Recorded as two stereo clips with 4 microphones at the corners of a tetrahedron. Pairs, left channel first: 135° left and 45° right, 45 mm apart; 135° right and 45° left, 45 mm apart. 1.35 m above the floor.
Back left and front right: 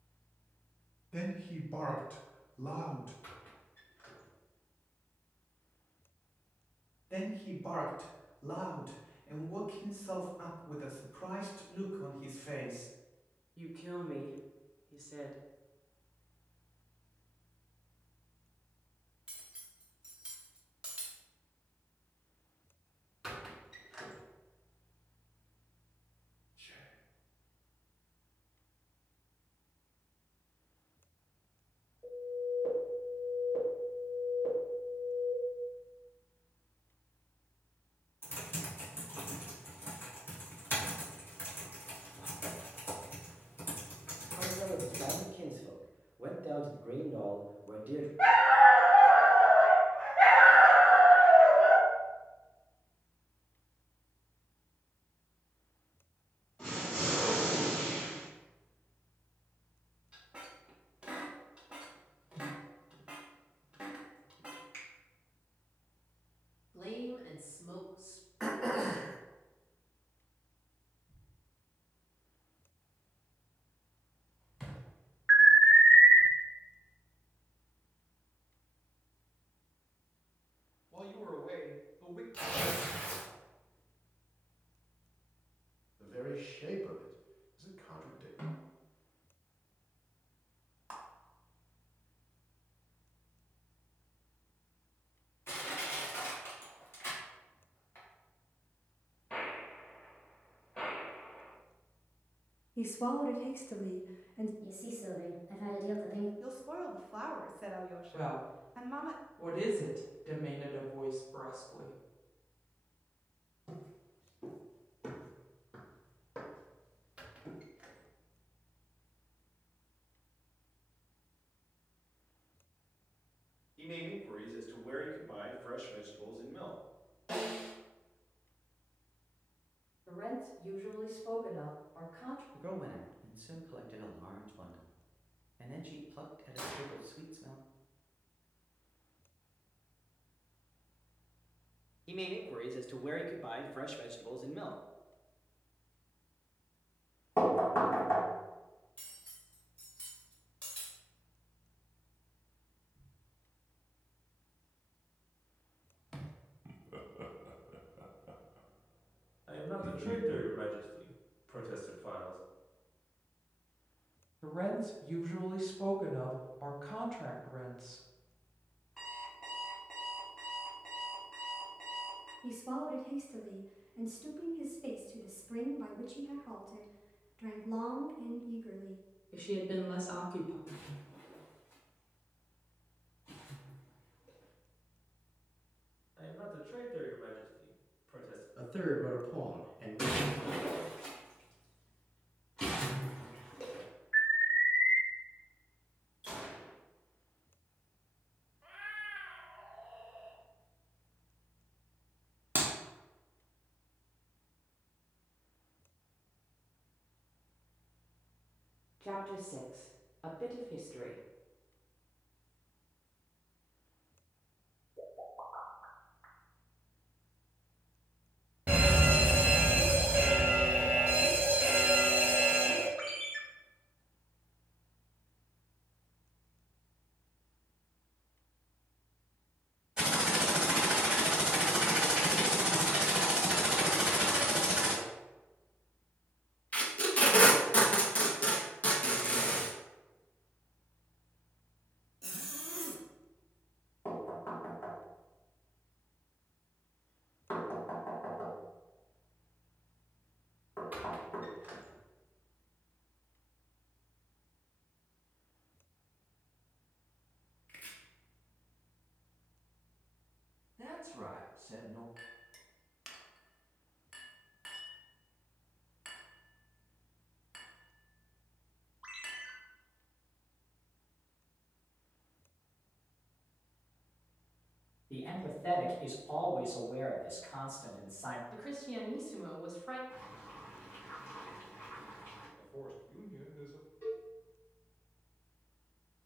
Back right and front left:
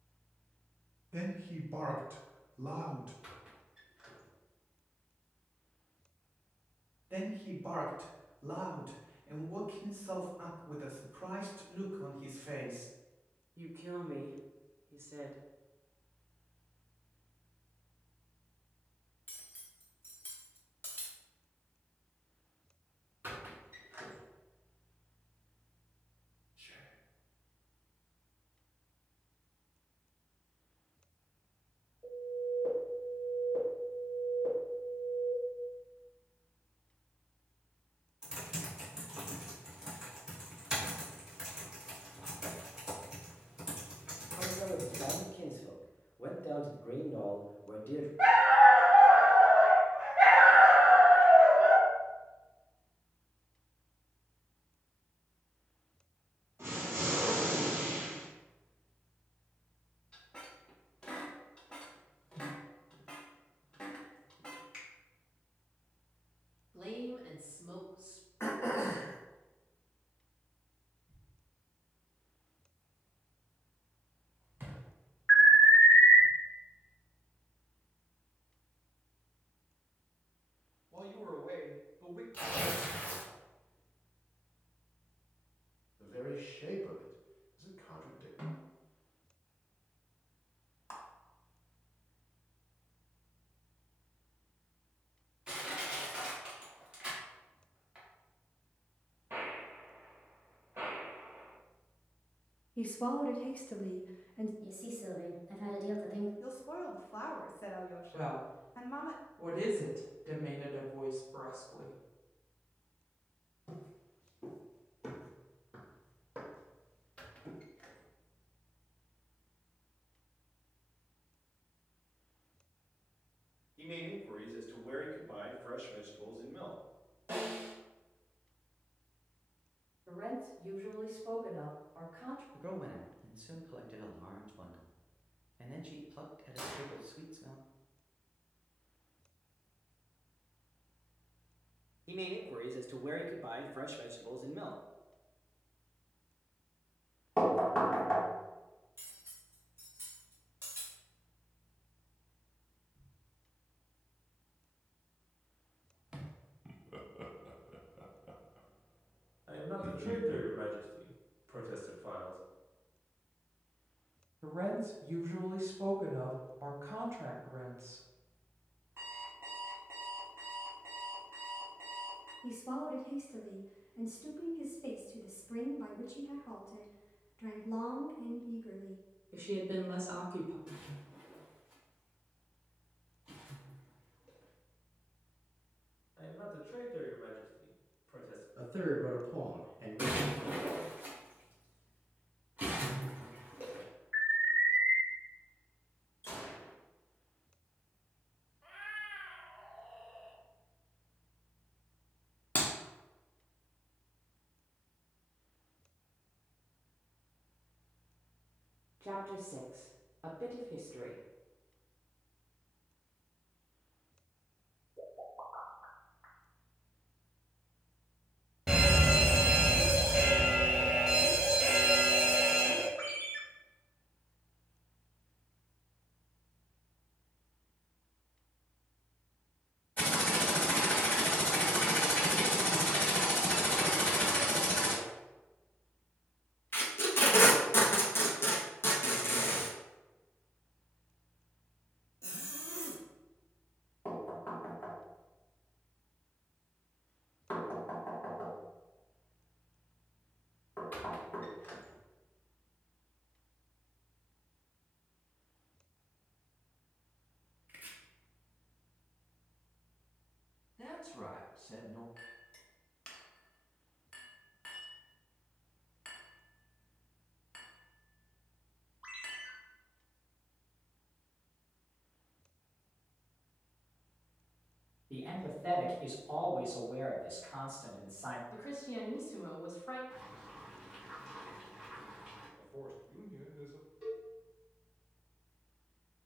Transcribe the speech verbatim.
Then he barked loud. Then he barked loud and woke himself up with a surprised look on his face. "You kill me," he said. Some of the family kinsfolk went down to the green knoll where Deirdre... Flame and smoke. While you were away, the wick... The very shape of it is a contradiction. He swallowed it hastily, and... You see, Sylvie, I've had a deal to think... You'll spoil the flowers, said Alyosha. Well, and Mama... What is it? Demanded a voice brusquely. He made inquiries as to where he could buy fresh vegetables and milk. The rents usually spoken of are contract. The girl went out and soon collected a large bundle, and then she plucked at a strip of sweet smell. He made inquiries as to where he could buy fresh vegetables and milk. I am not a traitor, Your Majesty, protested Files. The rents usually spoken of are contract rents. He swallowed it hastily, and stooping his face to the spring by which he had halted, drank long and eagerly. If she had been less occupied. I am not the traitor, Your Majesty, protested. A third wrote a poem and Chapter six. A bit of history. That's right, Sentinel. The empathetic is always aware of this constant and silent. The Cristianissimo was frightened. A forced union is a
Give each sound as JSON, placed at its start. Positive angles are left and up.
{"t": 1.1, "sound": "a man speaking", "azimuth_deg": 65, "distance_m": 1.6}
{"t": 3.2, "sound": "a squeak", "azimuth_deg": 120, "distance_m": 1.4}
{"t": 7.1, "sound": "a man speaking", "azimuth_deg": 95, "distance_m": 1.7}
{"t": 13.6, "sound": "a woman speaking", "azimuth_deg": 50, "distance_m": 0.7}
{"t": 19.3, "sound": "cutlery clinking", "azimuth_deg": -105, "distance_m": 0.8}
{"t": 23.2, "sound": "a squeak", "azimuth_deg": 45, "distance_m": 1.2}
{"t": 26.6, "sound": "whispering", "azimuth_deg": 105, "distance_m": 1.9}
{"t": 32.0, "sound": "an alarm", "azimuth_deg": 80, "distance_m": 1.6}
{"t": 38.2, "sound": "typing on a keyboard", "azimuth_deg": 115, "distance_m": 1.6}
{"t": 44.4, "sound": "a man speaking", "azimuth_deg": -95, "distance_m": 0.9}
{"t": 48.2, "sound": "a dog barking", "azimuth_deg": 100, "distance_m": 0.8}
{"t": 56.6, "sound": "an explosion", "azimuth_deg": 80, "distance_m": 1.8}
{"t": 60.1, "sound": "a squeak", "azimuth_deg": -85, "distance_m": 0.6}
{"t": 64.7, "sound": "a finger snap", "azimuth_deg": 115, "distance_m": 1.5}
{"t": 66.7, "sound": "a woman speaking", "azimuth_deg": 105, "distance_m": 0.9}
{"t": 68.4, "sound": "throat clearing", "azimuth_deg": -145, "distance_m": 0.8}
{"t": 71.1, "sound": "a thud", "azimuth_deg": 55, "distance_m": 1.3}
{"t": 75.3, "sound": "an alarm", "azimuth_deg": -145, "distance_m": 1.4}
{"t": 80.9, "sound": "a man speaking", "azimuth_deg": 60, "distance_m": 1.2}
{"t": 82.3, "sound": "tearing paper", "azimuth_deg": -175, "distance_m": 1.3}
{"t": 86.0, "sound": "a man speaking", "azimuth_deg": -140, "distance_m": 1.3}
{"t": 88.4, "sound": "a snare drum", "azimuth_deg": 100, "distance_m": 1.4}
{"t": 90.9, "sound": "a clap", "azimuth_deg": -110, "distance_m": 0.9}
{"t": 95.5, "sound": "crushing", "azimuth_deg": 115, "distance_m": 1.3}
{"t": 99.3, "sound": "a gunshot", "azimuth_deg": 75, "distance_m": 1.2}
{"t": 102.8, "sound": "a woman speaking", "azimuth_deg": 165, "distance_m": 0.6}
{"t": 104.6, "sound": "a woman speaking", "azimuth_deg": 120, "distance_m": 1.7}
{"t": 106.4, "sound": "a woman speaking", "azimuth_deg": -120, "distance_m": 0.7}
{"t": 108.1, "sound": "a woman speaking", "azimuth_deg": 85, "distance_m": 1.5}
{"t": 113.7, "sound": "footsteps", "azimuth_deg": -110, "distance_m": 1.6}
{"t": 117.2, "sound": "a squeak", "azimuth_deg": -90, "distance_m": 0.7}
{"t": 123.8, "sound": "a man speaking", "azimuth_deg": 80, "distance_m": 1.9}
{"t": 127.3, "sound": "a snare drum", "azimuth_deg": 65, "distance_m": 1.9}
{"t": 130.1, "sound": "a woman speaking", "azimuth_deg": 100, "distance_m": 1.5}
{"t": 132.5, "sound": "a man speaking", "azimuth_deg": -10, "distance_m": 0.6}
{"t": 136.6, "sound": "a gunshot", "azimuth_deg": 115, "distance_m": 0.8}
{"t": 142.1, "sound": "a man speaking", "azimuth_deg": 60, "distance_m": 0.6}
{"t": 147.4, "sound": "knocking", "azimuth_deg": 150, "distance_m": 0.9}
{"t": 149.0, "sound": "cutlery clinking", "azimuth_deg": 80, "distance_m": 1.5}
{"t": 152.9, "sound": "a thud", "azimuth_deg": 70, "distance_m": 0.6}
{"t": 156.7, "sound": "laughter", "azimuth_deg": -30, "distance_m": 0.6}
{"t": 159.5, "sound": "a man speaking", "azimuth_deg": 70, "distance_m": 1.3}
{"t": 164.4, "sound": "a woman speaking", "azimuth_deg": 55, "distance_m": 0.9}
{"t": 169.0, "sound": "an alarm clock", "azimuth_deg": 65, "distance_m": 1.4}
{"t": 172.4, "sound": "a woman speaking", "azimuth_deg": -135, "distance_m": 1.0}
{"t": 179.3, "sound": "a woman speaking", "azimuth_deg": 80, "distance_m": 1.1}
{"t": 180.7, "sound": "a splash", "azimuth_deg": 115, "distance_m": 1.5}
{"t": 186.2, "sound": "a man speaking", "azimuth_deg": -150, "distance_m": 1.2}
{"t": 188.6, "sound": "a man speaking", "azimuth_deg": 55, "distance_m": 1.2}
{"t": 190.0, "sound": "a splash", "azimuth_deg": 70, "distance_m": 1.0}
{"t": 194.1, "sound": "an alarm", "azimuth_deg": 70, "distance_m": 1.8}
{"t": 196.2, "sound": "a gunshot", "azimuth_deg": -110, "distance_m": 0.9}
{"t": 198.6, "sound": "a cat meowing", "azimuth_deg": -65, "distance_m": 0.6}
{"t": 202.6, "sound": "a clap", "azimuth_deg": -85, "distance_m": 0.6}
{"t": 209.0, "sound": "a woman speaking", "azimuth_deg": 60, "distance_m": 0.6}
{"t": 215.0, "sound": "a pop", "azimuth_deg": 110, "distance_m": 1.6}
{"t": 218.7, "sound": "a fire alarm", "azimuth_deg": -35, "distance_m": 0.9}
{"t": 223.0, "sound": "a ringtone", "azimuth_deg": -150, "distance_m": 0.8}
{"t": 230.0, "sound": "typing on a keyboard", "azimuth_deg": -110, "distance_m": 1.3}
{"t": 236.7, "sound": "tape being pulled", "azimuth_deg": -170, "distance_m": 0.6}
{"t": 242.2, "sound": "a zipper", "azimuth_deg": -140, "distance_m": 0.8}
{"t": 244.1, "sound": "knocking", "azimuth_deg": 175, "distance_m": 0.8}
{"t": 250.9, "sound": "a squeak", "azimuth_deg": -90, "distance_m": 0.9}
{"t": 257.7, "sound": "chopping", "azimuth_deg": 85, "distance_m": 0.7}
{"t": 260.8, "sound": "a woman speaking", "azimuth_deg": -70, "distance_m": 1.1}
{"t": 262.2, "sound": "a clink", "azimuth_deg": -120, "distance_m": 0.6}
{"t": 269.0, "sound": "a ringtone", "azimuth_deg": 5, "distance_m": 0.7}
{"t": 275.1, "sound": "a man speaking", "azimuth_deg": 95, "distance_m": 1.2}
{"t": 278.5, "sound": "a woman speaking", "azimuth_deg": -140, "distance_m": 1.0}
{"t": 280.1, "sound": "boiling", "azimuth_deg": 120, "distance_m": 1.5}
{"t": 282.6, "sound": "a man speaking", "azimuth_deg": 80, "distance_m": 1.3}
{"t": 284.0, "sound": "a cowbell", "azimuth_deg": 105, "distance_m": 1.3}